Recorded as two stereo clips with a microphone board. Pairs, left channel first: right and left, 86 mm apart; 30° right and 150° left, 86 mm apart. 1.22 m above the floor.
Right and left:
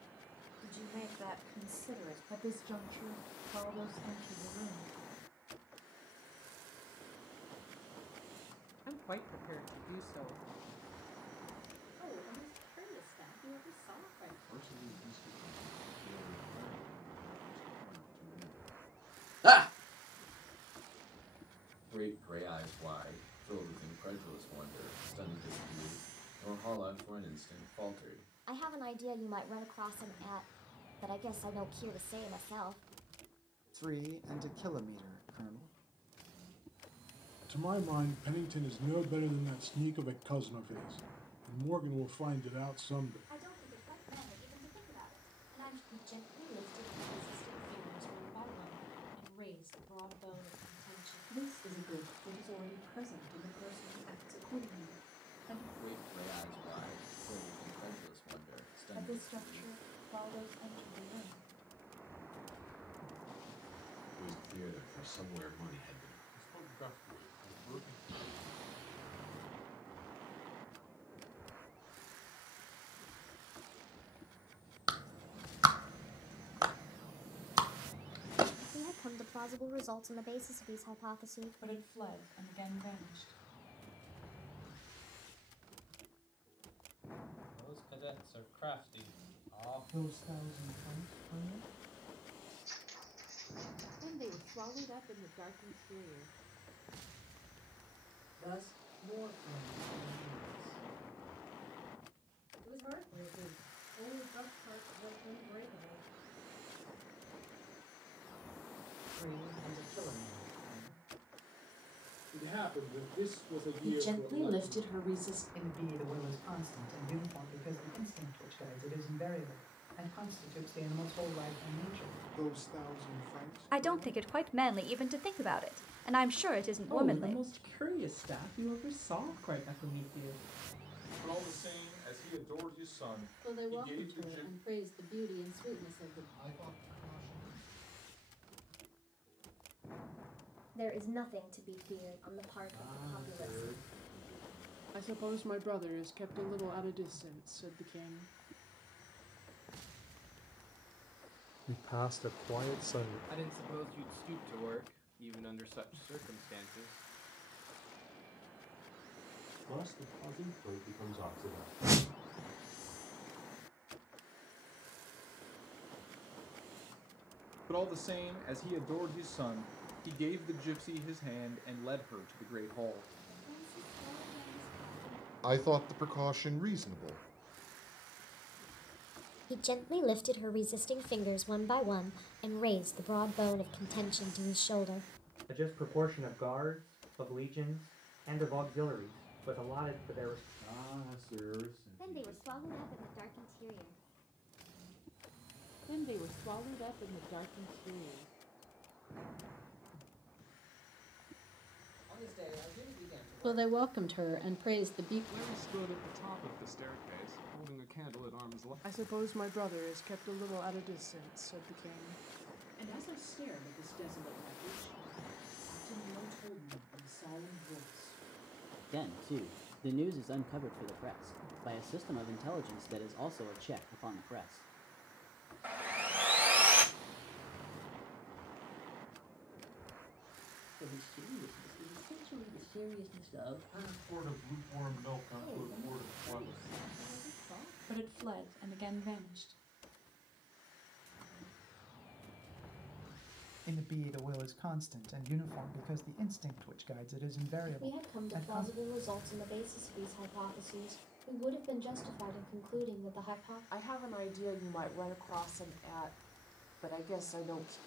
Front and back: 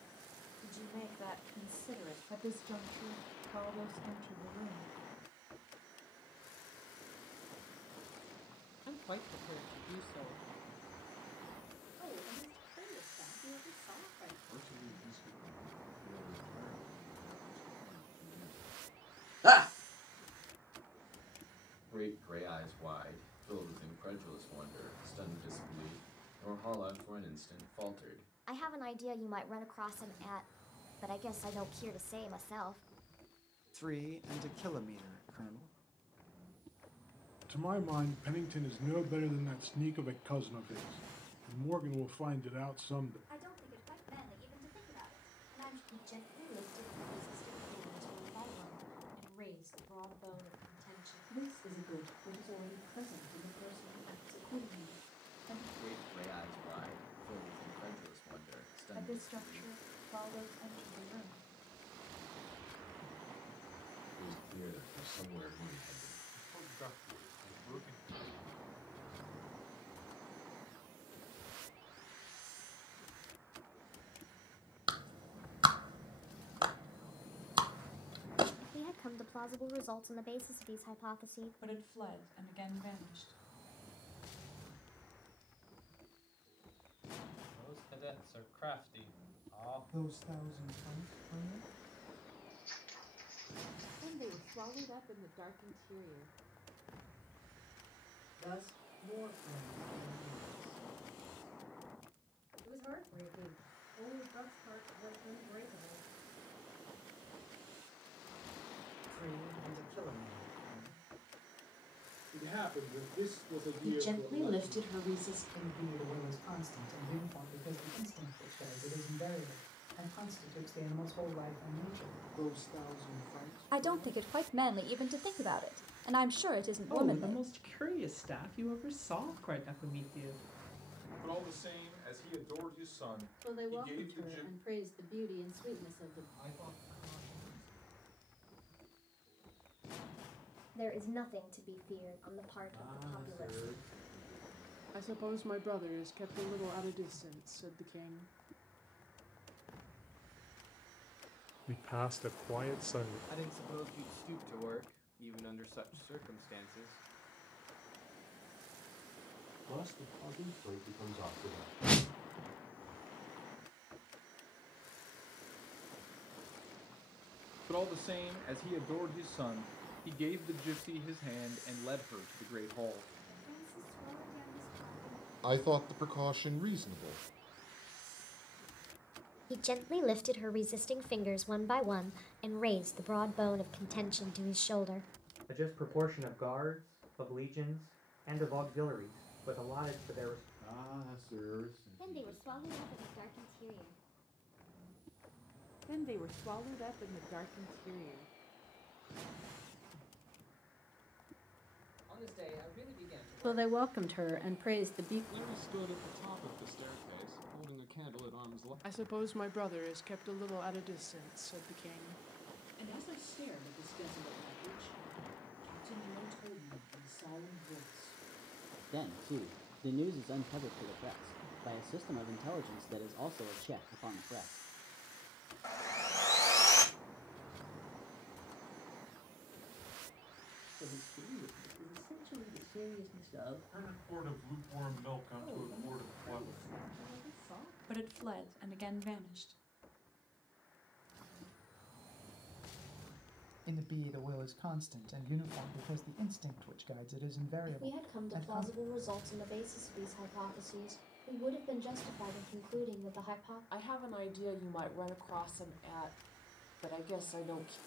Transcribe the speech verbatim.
Could you make that considerate at this juncture? Carlos entered the room. I'm quite prepared to do so. Oh, and there's curious stuff. You never saw it right. Ah! Great gray eyes wide, filled with incredulous wonder, stunned disbelief, Norhala for an instant faltered. I have an idea you might run across him at, but I guess I don't care to say myself. Three and a kilometer, Colonel. To my mind, Pennington is no better than that sneak of a cousin of his. And Morgan will find it out someday. I don't think it's that manner even to think about it. And he gently lifted the resistant fingers from the bottom and raised the broad bone of contention. This is a good that is already present in the person who acts accordingly. And great gray eyes wide, filled with incredulous wonder, stunned. At this juncture, Baldos entered the room. It was clear that from somewhere he had been photographed and broken. He had come to plausible results on the basis of these hypotheses, but it fled and again vanished. Those cadets are crafty. All those thousand tons, Colonel? Then they were swallowed up in the dark interior. Thus, more flames. It was heartbreaking. Only the rough part was unbreakable. Three and a kilometer. It happened that this was a year. He gently lifted her resist. Indeed, the will is constant and uniform because the instinct which says it is invariable and constitutes the animal's whole life and nature. Those thousand francs. I don't think it quite manly even to think about it, and I'm sure it isn't oh, womanly. The most curious staff you ever saw, cried Epimetheus. But all the same, as he adored his son, well, they welcomed her and praised the beauty and sweetness of the. I thought. There is nothing to be feared on the part of the populace. I suppose my brother is kept a little at a distance, said the king. We passed a quiet Sunday. I didn't suppose you'd stoop to work, even under such circumstances. Plus, the parting plate becomes oxidized. But all the same, as he adored his son, he gave the gypsy his hand and led her to the great hall. I thought the precaution reasonable. He gently lifted her resisting fingers one by one and raised the broad bone of contention to his shoulder. A just proportion of guards, of legions, and of auxiliaries was allotted for their... Ah, sirs. Then they were swallowed up in the dark interior. Then they were swallowed up in the dark interior. Well, they welcomed her and praised the beak. Larry stood at the top of the staircase, holding a candle at arm's length. I suppose my brother is kept a little at a distance, said the king. And as I stared at this desolate wreckage, Octavian told me in a solemn voice. Then, too, the news is uncovered for the press by a system of intelligence that is also a check upon the press. So he's serious. Essentially the seriousness of and a quart of lukewarm milk onto oh, a quart of water. But it fled and again vanished. In the bee, the will is constant and uniform because the instinct which guides it is invariable. If we had come to plausible results on the basis of these hypotheses, we would have been justified in concluding that the hypothesis. I have an idea you might run across him at, but I guess I don't.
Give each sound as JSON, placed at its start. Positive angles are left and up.
{"t": 0.6, "sound": "a woman speaking", "azimuth_deg": 20, "distance_m": 2.0}
{"t": 2.3, "sound": "a woman speaking", "azimuth_deg": 115, "distance_m": 2.0}
{"t": 8.9, "sound": "a woman speaking", "azimuth_deg": -40, "distance_m": 0.9}
{"t": 12.0, "sound": "a woman speaking", "azimuth_deg": 60, "distance_m": 3.5}
{"t": 14.5, "sound": "a man speaking", "azimuth_deg": 95, "distance_m": 6.0}
{"t": 19.4, "sound": "a shout", "azimuth_deg": 105, "distance_m": 0.8}
{"t": 21.9, "sound": "a man speaking", "azimuth_deg": 95, "distance_m": 4.5}
{"t": 28.5, "sound": "a woman speaking", "azimuth_deg": 65, "distance_m": 0.9}
{"t": 33.7, "sound": "a man speaking", "azimuth_deg": 65, "distance_m": 0.7}
{"t": 37.5, "sound": "a man speaking", "azimuth_deg": 75, "distance_m": 0.9}
{"t": 43.3, "sound": "a woman speaking", "azimuth_deg": 85, "distance_m": 4.5}
{"t": 45.9, "sound": "a woman speaking", "azimuth_deg": -80, "distance_m": 1.9}
{"t": 51.3, "sound": "a woman speaking", "azimuth_deg": -5, "distance_m": 3.0}
{"t": 55.8, "sound": "a man speaking", "azimuth_deg": -85, "distance_m": 1.5}
{"t": 59.0, "sound": "a woman speaking", "azimuth_deg": 70, "distance_m": 1.7}
{"t": 64.2, "sound": "a man speaking", "azimuth_deg": -10, "distance_m": 3.0}
{"t": 66.3, "sound": "a man speaking", "azimuth_deg": -75, "distance_m": 1.7}
{"t": 68.1, "sound": "a gunshot", "azimuth_deg": 105, "distance_m": 4.5}
{"t": 74.9, "sound": "a clap", "azimuth_deg": 130, "distance_m": 0.9}
{"t": 78.6, "sound": "a woman speaking", "azimuth_deg": 40, "distance_m": 0.8}
{"t": 81.6, "sound": "a woman speaking", "azimuth_deg": -50, "distance_m": 2.0}
{"t": 87.6, "sound": "a man speaking", "azimuth_deg": -75, "distance_m": 2.0}
{"t": 89.9, "sound": "a man speaking", "azimuth_deg": 95, "distance_m": 5.5}
{"t": 92.5, "sound": "scissors", "azimuth_deg": 40, "distance_m": 2.5}
{"t": 94.0, "sound": "a woman speaking", "azimuth_deg": 115, "distance_m": 0.8}
{"t": 98.4, "sound": "a woman speaking", "azimuth_deg": 75, "distance_m": 4.5}
{"t": 102.6, "sound": "a woman speaking", "azimuth_deg": 105, "distance_m": 6.5}
{"t": 109.1, "sound": "a man speaking", "azimuth_deg": 85, "distance_m": 7.0}
{"t": 112.3, "sound": "a man speaking", "azimuth_deg": 110, "distance_m": 3.5}
{"t": 113.8, "sound": "a woman speaking", "azimuth_deg": 75, "distance_m": 4.0}
{"t": 115.5, "sound": "a man speaking", "azimuth_deg": 15, "distance_m": 3.0}
{"t": 122.4, "sound": "a man speaking", "azimuth_deg": -5, "distance_m": 1.8}
{"t": 123.7, "sound": "a woman speaking", "azimuth_deg": 165, "distance_m": 0.6}
{"t": 126.9, "sound": "a woman speaking", "azimuth_deg": 65, "distance_m": 1.2}
{"t": 131.2, "sound": "a man speaking", "azimuth_deg": 95, "distance_m": 3.5}
{"t": 133.4, "sound": "a woman speaking", "azimuth_deg": 85, "distance_m": 3.0}
{"t": 136.4, "sound": "a man speaking", "azimuth_deg": 80, "distance_m": 7.0}
{"t": 140.8, "sound": "a woman speaking", "azimuth_deg": 30, "distance_m": 2.0}
{"t": 142.7, "sound": "a man speaking", "azimuth_deg": 85, "distance_m": 2.5}
{"t": 144.9, "sound": "a woman speaking", "azimuth_deg": 105, "distance_m": 0.6}
{"t": 151.7, "sound": "a man speaking", "azimuth_deg": -110, "distance_m": 0.6}
{"t": 153.3, "sound": "a man speaking", "azimuth_deg": 25, "distance_m": 1.1}
{"t": 159.7, "sound": "a man speaking", "azimuth_deg": 110, "distance_m": 4.5}
{"t": 161.8, "sound": "a whoosh", "azimuth_deg": 45, "distance_m": 0.8}
{"t": 167.7, "sound": "a man speaking", "azimuth_deg": 90, "distance_m": 0.7}
{"t": 173.3, "sound": "a woman speaking", "azimuth_deg": 105, "distance_m": 6.0}
{"t": 175.4, "sound": "a man speaking", "azimuth_deg": 130, "distance_m": 0.8}
{"t": 179.5, "sound": "a woman speaking", "azimuth_deg": -110, "distance_m": 0.6}
{"t": 185.5, "sound": "a man speaking", "azimuth_deg": 105, "distance_m": 1.2}
{"t": 190.6, "sound": "a man speaking", "azimuth_deg": 70, "distance_m": 2.0}
{"t": 192.0, "sound": "a woman speaking", "azimuth_deg": -30, "distance_m": 2.0}
{"t": 195.9, "sound": "a woman speaking", "azimuth_deg": -95, "distance_m": 0.5}
{"t": 202.1, "sound": "a man speaking", "azimuth_deg": 80, "distance_m": 5.0}
{"t": 203.4, "sound": "a woman speaking", "azimuth_deg": 80, "distance_m": 0.6}
{"t": 205.3, "sound": "a man speaking", "azimuth_deg": 140, "distance_m": 0.9}
{"t": 208.8, "sound": "a woman speaking", "azimuth_deg": 60, "distance_m": 0.5}
{"t": 212.8, "sound": "a woman speaking", "azimuth_deg": -25, "distance_m": 2.5}
{"t": 218.9, "sound": "a man speaking", "azimuth_deg": 130, "distance_m": 0.5}
{"t": 225.6, "sound": "sawing", "azimuth_deg": 20, "distance_m": 1.2}
{"t": 230.8, "sound": "a man speaking", "azimuth_deg": 85, "distance_m": 1.1}
{"t": 233.7, "sound": "a man speaking", "azimuth_deg": 80, "distance_m": 6.5}
{"t": 235.4, "sound": "a woman speaking", "azimuth_deg": 55, "distance_m": 1.9}
{"t": 237.9, "sound": "a woman speaking", "azimuth_deg": 65, "distance_m": 1.4}
{"t": 243.7, "sound": "a man speaking", "azimuth_deg": 125, "distance_m": 1.1}
{"t": 247.7, "sound": "a woman speaking", "azimuth_deg": 110, "distance_m": 5.5}
{"t": 253.7, "sound": "a woman speaking", "azimuth_deg": -40, "distance_m": 1.3}